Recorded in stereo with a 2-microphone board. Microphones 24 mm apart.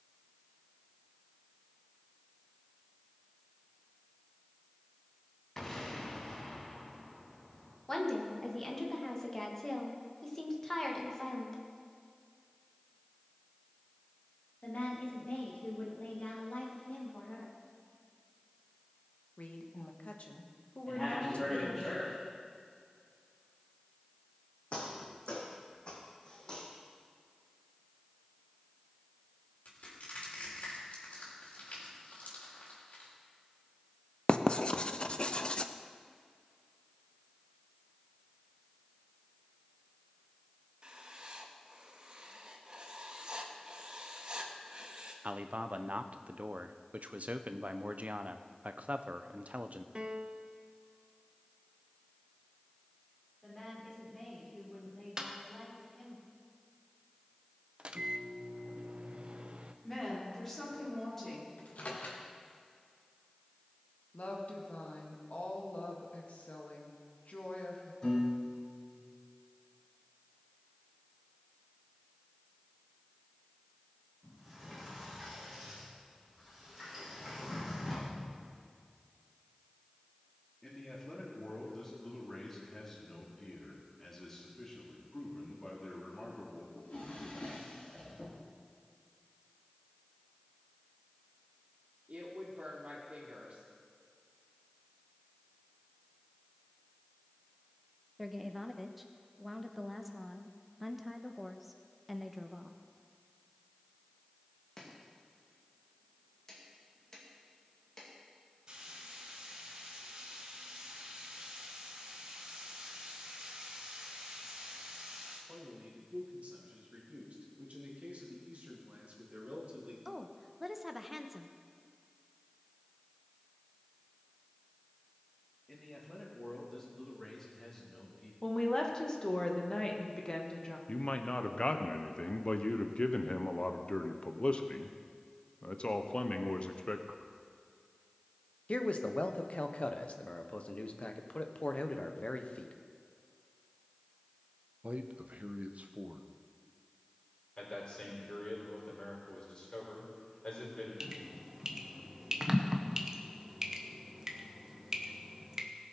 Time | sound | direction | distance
5.6 | an explosion | 20° left (ahead or behind) | 2.5 m
7.9 | a woman speaking | 20° left (ahead or behind) | 1.8 m
14.6 | a woman speaking | 80° left | 2.5 m
19.4 | a woman speaking | 65° left (ahead or behind) | 1.4 m
20.9 | a man speaking | 25° left (ahead or behind) | 3.5 m
24.7 | footsteps | 50° left (ahead or behind) | 3 m
29.6 | crushing | 80° left | 3.5 m
34.3 | writing | 40° left (ahead or behind) | 0.5 m
40.8 | writing | 35° right (ahead or behind) | 1.2 m
45.2 | a man speaking | 70° right (ahead or behind) | 0.6 m
50.0 | a piano | 45° right (ahead or behind) | 0.8 m
53.4 | a woman speaking | 10° left (ahead or behind) | 5 m
55.2 | a snare drum | 25° right (ahead or behind) | 1.1 m
57.8 | a microwave | 50° right (ahead or behind) | 0.6 m
59.8 | a woman speaking | 15° left (ahead or behind) | 4 m
61.6 | a microwave | 85° left | 2.0 m
64.1 | a woman speaking | 80° left | 2 m
68.0 | a piano | 35° left (ahead or behind) | 5 m
74.2 | a sliding door | centre (ahead or behind) | 5.5 m
80.6 | a man speaking | 15° left (ahead or behind) | 2.5 m
86.8 | a drawer | 70° left (ahead or behind) | 4 m
92.1 | a woman speaking | 60° right (ahead or behind) | 3 m
98.2 | a woman speaking | 5° right (ahead or behind) | 1.0 m
104.8 | chopping | 25° left (ahead or behind) | 2.5 m
108.7 | frying | 40° right (ahead or behind) | 3 m
115.5 | a man speaking | 75° right (ahead or behind) | 2.5 m
120.0 | a woman speaking | 10° right (ahead or behind) | 0.9 m
125.7 | a man speaking | 15° left (ahead or behind) | 2.5 m
128.4 | a woman speaking | 35° left (ahead or behind) | 1.5 m
130.9 | a man speaking | 45° left (ahead or behind) | 0.7 m
137.1 | a whoosh | 75° right (ahead or behind) | 1.1 m
138.7 | a man speaking | 60° left (ahead or behind) | 0.9 m
144.8 | a man speaking | 75° right (ahead or behind) | 0.8 m
147.6 | a man speaking | 40° left (ahead or behind) | 4.5 m
151.0 | dripping | 25° right (ahead or behind) | 1.0 m